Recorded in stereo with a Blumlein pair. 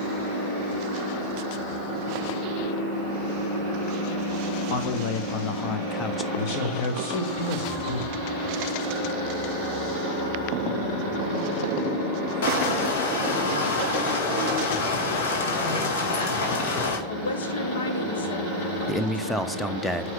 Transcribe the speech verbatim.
Father lay upon the hard couch and showed her swift movement. The enemy fell stone dead.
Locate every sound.
4.7 s a man speaking: 45° left, 1.6 m; by 6.2 s 10° left, 0.7 m
6.3 s a man speaking: 40° left, 1.9 m
12.4 s crushing: 55° left, 1.9 m
17.1 s a woman speaking: 65° left, 1.2 m
18.9 s a man speaking: straight ahead, 0.7 m